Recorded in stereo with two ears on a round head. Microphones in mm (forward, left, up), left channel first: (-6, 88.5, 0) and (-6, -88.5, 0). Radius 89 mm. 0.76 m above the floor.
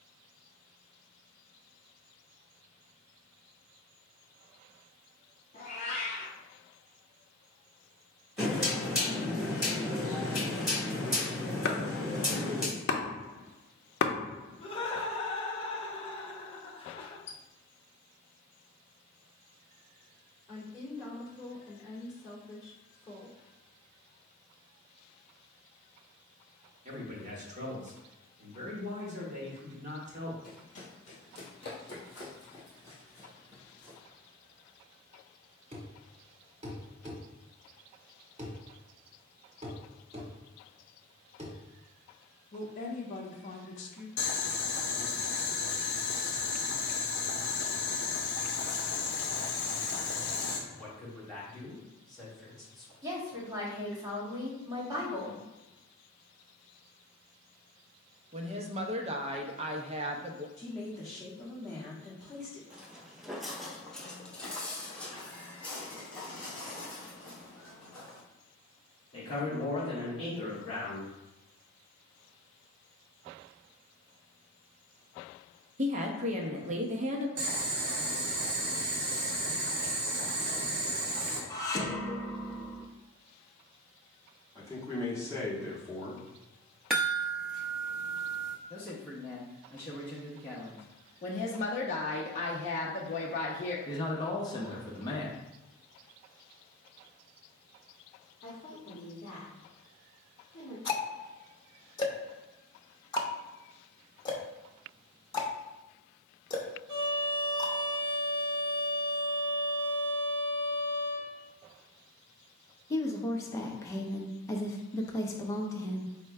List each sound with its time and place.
5.5 s a cat meowing: 35° left (ahead or behind), 2 m
8.4 s knocking: 5° right (ahead or behind), 2 m
11.7 s chopping: 55° left (ahead or behind), 0.7 m
14.6 s laughter: 30° left (ahead or behind), 0.7 m
17.3 s a squeak: 60° left (ahead or behind), 0.7 m
20.5 s a woman speaking: 20° left (ahead or behind), 2 m
26.9 s a man speaking: 40° right (ahead or behind), 1.1 m
30.4 s running footsteps: 45° left (ahead or behind), 1.6 m; by 34.0 s 5° left (ahead or behind), 2.5 m
35.7 s a thud: 35° right (ahead or behind), 1.0 m
42.5 s a woman speaking: 40° left (ahead or behind), 0.6 m
44.2 s boiling: 60° left (ahead or behind), 0.8 m
50.7 s a man speaking: centre (ahead or behind), 1.9 m
53.0 s a woman speaking: 15° right (ahead or behind), 1.3 m
58.3 s a woman speaking: 30° right (ahead or behind), 0.5 m
60.6 s a woman speaking: 15° left (ahead or behind), 1.5 m
62.7 s footsteps: 5° right (ahead or behind), 0.8 m; by 68.2 s 10° left (ahead or behind), 3.5 m
69.1 s a man speaking: 30° left (ahead or behind), 1.6 m
75.8 s a woman speaking: 35° right (ahead or behind), 0.7 m
77.4 s boiling: 55° right (ahead or behind), 0.9 m
81.5 s dishes clattering: 15° left (ahead or behind), 0.6 m
84.5 s a man speaking: 15° left (ahead or behind), 1.5 m
86.9 s a chime: centre (ahead or behind), 0.9 m
88.7 s a man speaking: 10° left (ahead or behind), 0.7 m
91.2 s a woman speaking: 35° left (ahead or behind), 0.6 m
93.9 s a man speaking: 20° left (ahead or behind), 0.7 m
98.4 s a woman speaking: 40° left (ahead or behind), 1.1 m
100.9 s ticking: 20° left (ahead or behind), 0.8 m
106.9 s a violin: 25° right (ahead or behind), 1.3 m
112.9 s a woman speaking: 15° left (ahead or behind), 0.6 m